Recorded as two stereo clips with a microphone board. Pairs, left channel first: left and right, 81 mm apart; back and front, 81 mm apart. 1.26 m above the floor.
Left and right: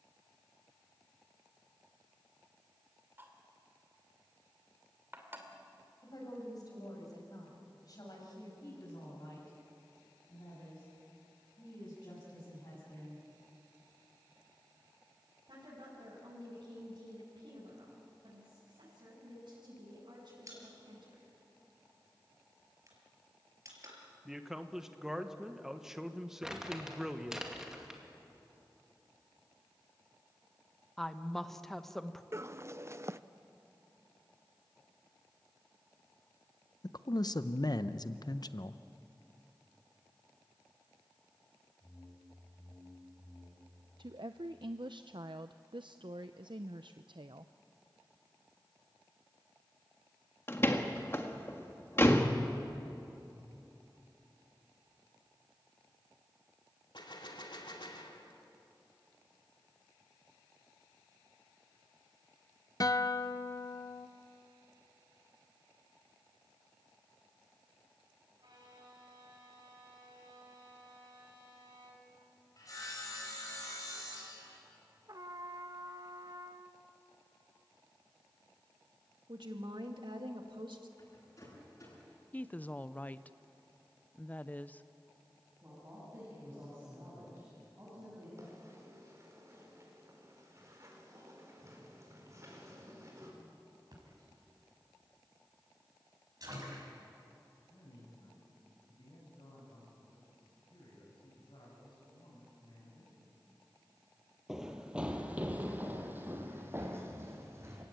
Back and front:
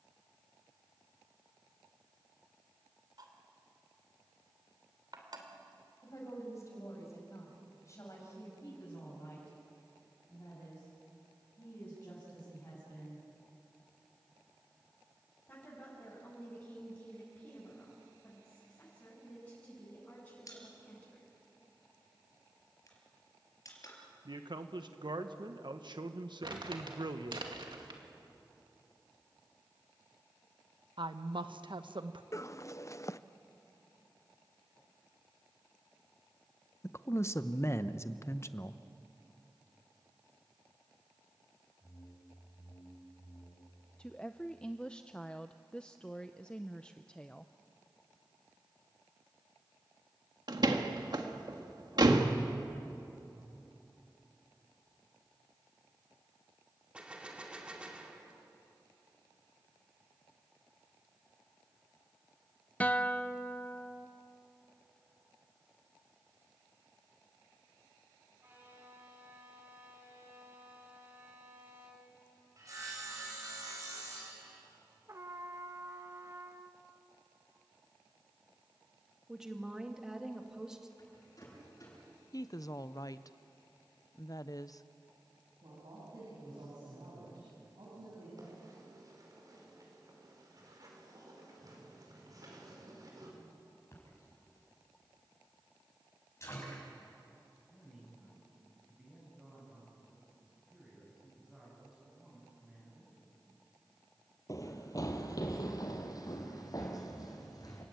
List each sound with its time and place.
3.2 s cutlery clinking: 30° right, 2.5 m
6.0 s a woman speaking: 130° left, 7 m
8.6 s a woman speaking: 120° left, 8 m
15.5 s a woman speaking: 120° right, 7 m
20.5 s a pop: 135° right, 4.5 m
24.2 s a man speaking: 5° right, 1.4 m
26.4 s crumpling: 5° right, 2.5 m
31.0 s a woman speaking: 5° left, 1.0 m
32.3 s a bird: 140° right, 0.5 m
36.8 s a man speaking: 125° left, 0.7 m
41.8 s a whoosh: 160° left, 4.5 m
44.0 s a woman speaking: 105° right, 0.5 m
50.5 s a door slam: 30° left, 1.7 m
56.9 s a gunshot: 75° left, 2.5 m
62.8 s a guitar: 110° left, 0.7 m
68.4 s a violin: 65° right, 7.5 m
72.6 s sawing: 45° left, 7 m
75.1 s a trumpet: 55° right, 1.2 m
79.3 s a woman speaking: 85° right, 2.5 m
81.0 s a rattle: 135° left, 9.5 m
82.3 s a woman speaking: 155° left, 0.6 m
85.6 s a man speaking: 25° right, 9.5 m
88.4 s a bird: 40° right, 4.5 m
93.9 s a splash: 130° right, 6.5 m
97.7 s a man speaking: 80° left, 8.5 m
104.5 s running footsteps: 175° right, 1.6 m; by 107.8 s 145° right, 3.5 m